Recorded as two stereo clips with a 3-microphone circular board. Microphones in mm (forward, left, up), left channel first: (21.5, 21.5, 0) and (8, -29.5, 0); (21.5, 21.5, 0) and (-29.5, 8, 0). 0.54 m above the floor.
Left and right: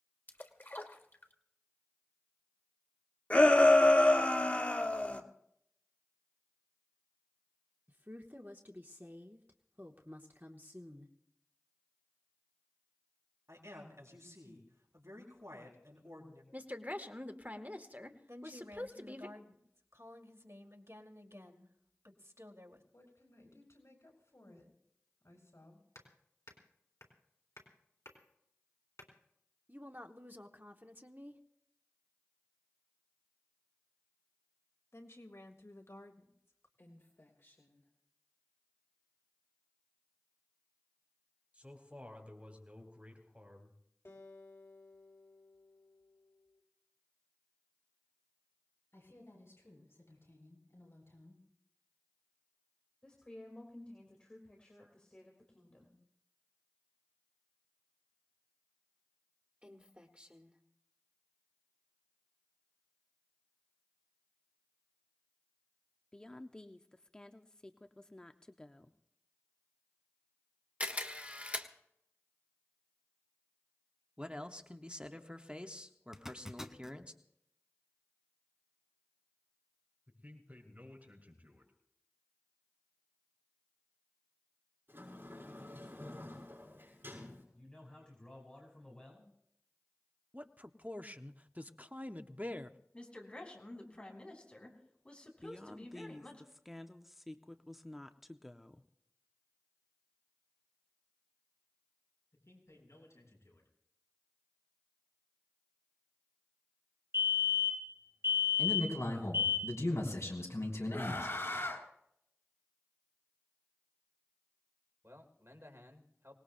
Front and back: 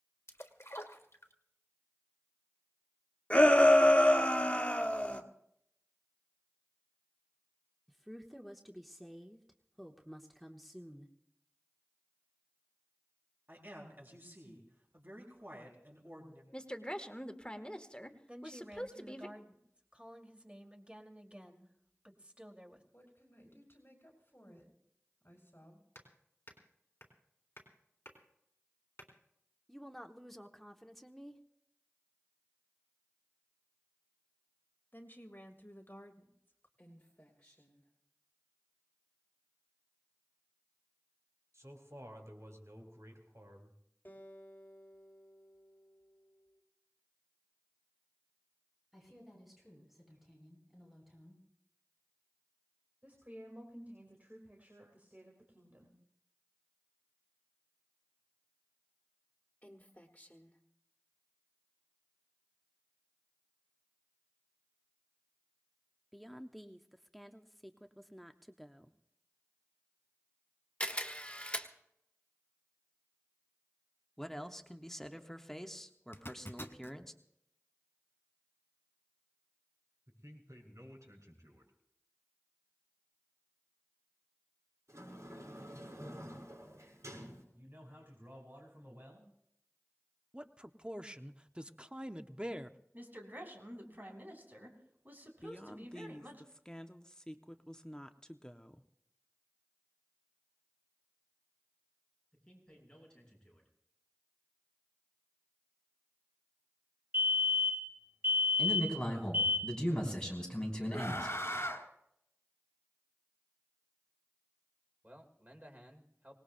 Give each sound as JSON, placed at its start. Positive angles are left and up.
{"t": 0.3, "sound": "a splash", "azimuth_deg": 35, "distance_m": 1.4}
{"t": 3.3, "sound": "a shout", "azimuth_deg": 50, "distance_m": 1.4}
{"t": 7.9, "sound": "a woman speaking", "azimuth_deg": -75, "distance_m": 1.0}
{"t": 13.5, "sound": "a man speaking", "azimuth_deg": -120, "distance_m": 4.5}
{"t": 16.5, "sound": "a woman speaking", "azimuth_deg": -55, "distance_m": 1.1}
{"t": 18.3, "sound": "a woman speaking", "azimuth_deg": -100, "distance_m": 2.0}
{"t": 22.9, "sound": "a woman speaking", "azimuth_deg": 60, "distance_m": 5.0}
{"t": 25.9, "sound": "hammering", "azimuth_deg": 60, "distance_m": 3.5}
{"t": 29.7, "sound": "a woman speaking", "azimuth_deg": -70, "distance_m": 0.9}
{"t": 34.9, "sound": "a woman speaking", "azimuth_deg": 60, "distance_m": 2.0}
{"t": 36.8, "sound": "a woman speaking", "azimuth_deg": 75, "distance_m": 2.5}
{"t": 41.5, "sound": "a man speaking", "azimuth_deg": -170, "distance_m": 4.0}
{"t": 44.0, "sound": "a guitar", "azimuth_deg": 60, "distance_m": 3.0}
{"t": 48.9, "sound": "a woman speaking", "azimuth_deg": 105, "distance_m": 8.0}
{"t": 53.0, "sound": "a woman speaking", "azimuth_deg": 140, "distance_m": 3.0}
{"t": 59.6, "sound": "a woman speaking", "azimuth_deg": -45, "distance_m": 1.3}
{"t": 66.1, "sound": "a woman speaking", "azimuth_deg": 100, "distance_m": 0.6}
{"t": 70.8, "sound": "a camera shutter", "azimuth_deg": -50, "distance_m": 1.3}
{"t": 74.2, "sound": "a man speaking", "azimuth_deg": -60, "distance_m": 1.0}
{"t": 76.1, "sound": "a zipper", "azimuth_deg": -25, "distance_m": 0.9}
{"t": 80.1, "sound": "a man speaking", "azimuth_deg": -165, "distance_m": 6.0}
{"t": 84.9, "sound": "a sliding door", "azimuth_deg": -150, "distance_m": 6.0}
{"t": 87.5, "sound": "a man speaking", "azimuth_deg": 145, "distance_m": 4.5}
{"t": 90.3, "sound": "a man speaking", "azimuth_deg": -115, "distance_m": 0.7}
{"t": 92.9, "sound": "a woman speaking", "azimuth_deg": 140, "distance_m": 3.5}
{"t": 95.4, "sound": "a woman speaking", "azimuth_deg": -25, "distance_m": 0.7}
{"t": 102.3, "sound": "a man speaking", "azimuth_deg": 90, "distance_m": 7.5}
{"t": 107.1, "sound": "a fire alarm", "azimuth_deg": -120, "distance_m": 3.5}
{"t": 108.6, "sound": "a man speaking", "azimuth_deg": 90, "distance_m": 3.5}
{"t": 110.9, "sound": "a scream", "azimuth_deg": 40, "distance_m": 3.0}
{"t": 115.0, "sound": "a man speaking", "azimuth_deg": -110, "distance_m": 2.5}